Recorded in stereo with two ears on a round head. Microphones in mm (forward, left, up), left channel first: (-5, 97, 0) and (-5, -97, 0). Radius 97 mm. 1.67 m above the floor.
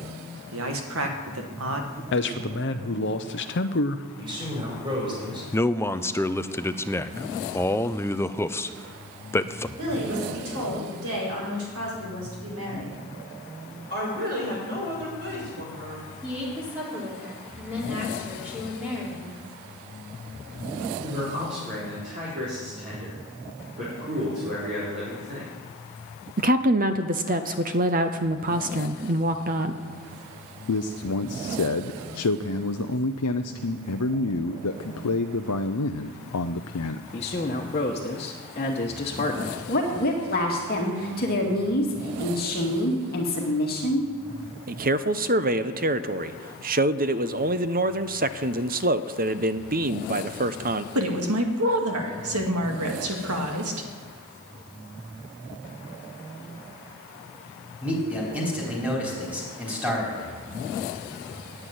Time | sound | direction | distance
0.5 | a man speaking | 70° right (ahead or behind) | 1.9 m
2.1 | a man speaking | 55° left (ahead or behind) | 0.6 m
4.2 | a woman speaking | 25° right (ahead or behind) | 5.5 m
5.5 | a man speaking | 10° left (ahead or behind) | 0.5 m
9.8 | a woman speaking | 75° right (ahead or behind) | 7.5 m
13.9 | a woman speaking | 50° right (ahead or behind) | 6 m
16.2 | a woman speaking | 10° right (ahead or behind) | 3.5 m
21.0 | a man speaking | 40° right (ahead or behind) | 4 m
26.4 | a woman speaking | 40° right (ahead or behind) | 0.6 m
30.7 | a man speaking | 80° left | 0.5 m
37.1 | a woman speaking | 30° left (ahead or behind) | 1.2 m
39.7 | a woman speaking | 45° left (ahead or behind) | 2 m
44.7 | a man speaking | 40° right (ahead or behind) | 0.5 m
51.0 | a woman speaking | 75° right (ahead or behind) | 2 m
57.8 | a man speaking | 5° right (ahead or behind) | 4.5 m